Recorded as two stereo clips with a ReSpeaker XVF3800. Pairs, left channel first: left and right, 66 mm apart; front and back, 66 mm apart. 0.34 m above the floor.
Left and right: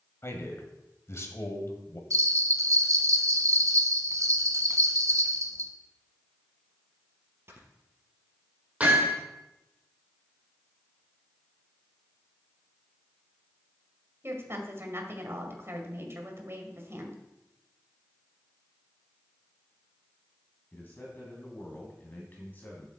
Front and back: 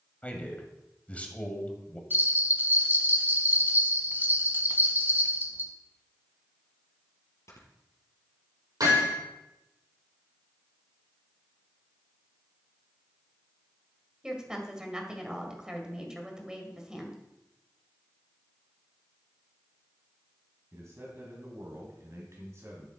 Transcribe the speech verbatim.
I did. This old wo Your expenses are nothing at all, declared the Major with a wave of his hand. It is said that in the world, in eighteen seventy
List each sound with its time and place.
0.2 s a man speaking: 60° left, 1.8 m
2.1 s a bell: 125° right, 1.4 m
7.5 s snoring: 40° right, 3 m
8.8 s hammering: 160° right, 6 m
14.2 s a woman speaking: 105° right, 1.9 m
20.7 s a man speaking: 145° left, 2.5 m